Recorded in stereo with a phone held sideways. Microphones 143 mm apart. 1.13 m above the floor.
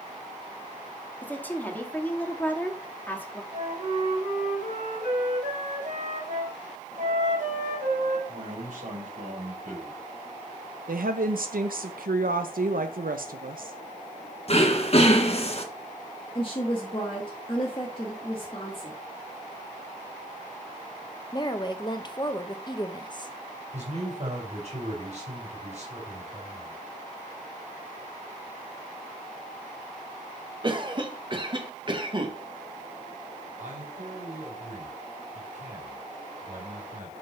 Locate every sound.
1.2 s a woman speaking: 10° left (ahead or behind), 1.6 m
3.5 s a flute: 70° right (ahead or behind), 4 m
8.3 s a man speaking: 70° right (ahead or behind), 4 m
10.9 s a woman speaking: 80° right, 0.7 m
14.5 s throat clearing: 45° left (ahead or behind), 1.2 m
16.4 s a woman speaking: 40° left (ahead or behind), 1.4 m
21.3 s a woman speaking: 30° left (ahead or behind), 1.0 m
23.7 s a man speaking: 50° right (ahead or behind), 4 m
30.6 s a cough: 35° right (ahead or behind), 1.6 m
33.6 s a man speaking: 60° right (ahead or behind), 4.5 m